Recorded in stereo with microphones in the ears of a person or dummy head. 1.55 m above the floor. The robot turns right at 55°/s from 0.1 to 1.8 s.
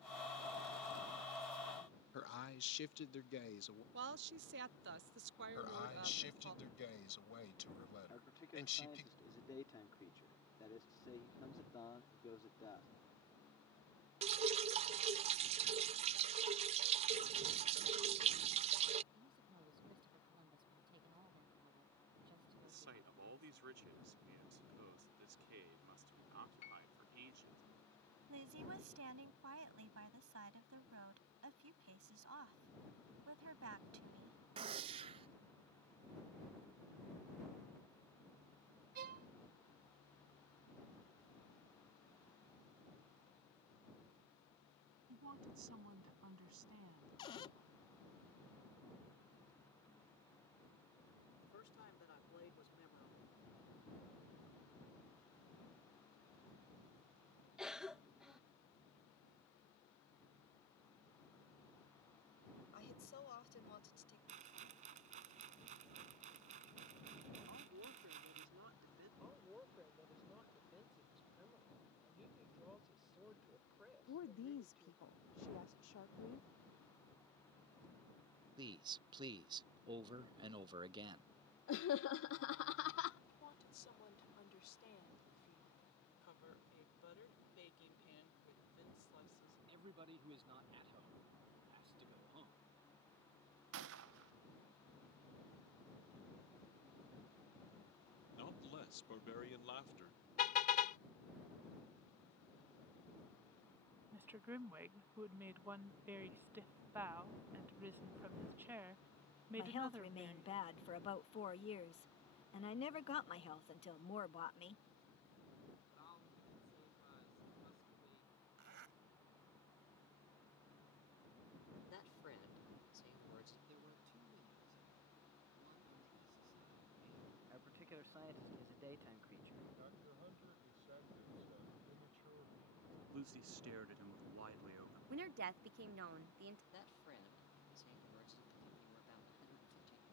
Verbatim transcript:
Her eyes shifted their gaze away. While she sat thus, the squire Her eyes shifted their gaze away to her letter. Our particular and she scientist is a daytime creature. That is to say, he comes at dawn and goes at dusk. The sight of all these riches made him suppose that this cave must have been occupied for ages. Lizzie was standing quietly by the side of the road, a few paces off, with her back to me. He wanted someone to understand. The first time that I played was memorable. I had so often wanted to take... All warfare that is not defensive. All warfare that is not defensive is criminal. And he who draws his sword to oppress... Who are these people? She asked sharply. Please, please, over and over again. I wanted someone to understand. If you cover a buttered baking pan with thin slices. Everybody who is not at home has to go home. Not less barbarian laughter. Mister Grimwig, who had made one very stiff bow and risen from his chair, made my health remained bad for about four years, and I never got my health until Moore bought me. That friend, saying words, there were two windows. Our particular scientist is a daytime creature. Doctor Hunter dissected an immature being. Lucy stared at him with widely open. When her death became known, the ent- that friend, saying words,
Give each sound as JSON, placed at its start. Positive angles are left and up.
{"t": 2.1, "sound": "a man speaking", "side_deg": 70}
{"t": 3.9, "sound": "a woman speaking", "side_deg": -65}
{"t": 5.5, "sound": "a man speaking", "side_deg": 70}
{"t": 8.1, "sound": "a man speaking", "side_deg": 25}
{"t": 14.2, "sound": "dripping", "side_deg": -35}
{"t": 19.1, "sound": "a woman speaking", "side_deg": -25}
{"t": 22.6, "sound": "a man speaking", "side_deg": -60}
{"t": 26.6, "sound": "a piano", "side_deg": 30}
{"t": 28.3, "sound": "a woman speaking", "side_deg": -90}
{"t": 34.6, "sound": "a gunshot", "side_deg": -30}
{"t": 39.0, "sound": "a violin", "side_deg": -55}
{"t": 45.1, "sound": "a woman speaking", "side_deg": -75}
{"t": 47.2, "sound": "a cupboard door", "side_deg": 30}
{"t": 51.4, "sound": "a man speaking", "side_deg": 55}
{"t": 57.6, "sound": "a cough", "side_deg": 0}
{"t": 62.7, "sound": "a woman speaking", "side_deg": 60}
{"t": 64.3, "sound": "a rattle", "side_deg": -35}
{"t": 67.5, "sound": "a woman speaking", "side_deg": -70}
{"t": 69.2, "sound": "a woman speaking", "side_deg": 0}
{"t": 74.1, "sound": "a woman speaking", "side_deg": 70}
{"t": 78.6, "sound": "a man speaking", "side_deg": -25}
{"t": 81.7, "sound": "laughter", "side_deg": 75}
{"t": 83.3, "sound": "a woman speaking", "side_deg": 60}
{"t": 86.2, "sound": "a woman speaking", "side_deg": 75}
{"t": 89.7, "sound": "a man speaking", "side_deg": -30}
{"t": 93.7, "sound": "a gunshot", "side_deg": -65}
{"t": 98.4, "sound": "a man speaking", "side_deg": 60}
{"t": 100.4, "sound": "a car horn", "side_deg": 50}
{"t": 104.1, "sound": "a woman speaking", "side_deg": -10}
{"t": 109.6, "sound": "a woman speaking", "side_deg": 30}
{"t": 115.9, "sound": "a woman speaking", "side_deg": 25}
{"t": 118.6, "sound": "a zipper", "side_deg": -55}
{"t": 121.9, "sound": "a man speaking", "side_deg": 85}
{"t": 123.7, "sound": "a man speaking", "side_deg": -45}
{"t": 127.5, "sound": "a man speaking", "side_deg": -15}
{"t": 129.8, "sound": "a man speaking", "side_deg": -40}
{"t": 133.1, "sound": "a man speaking", "side_deg": -80}
{"t": 135.1, "sound": "a woman speaking", "side_deg": -55}
{"t": 136.7, "sound": "a man speaking", "side_deg": 70}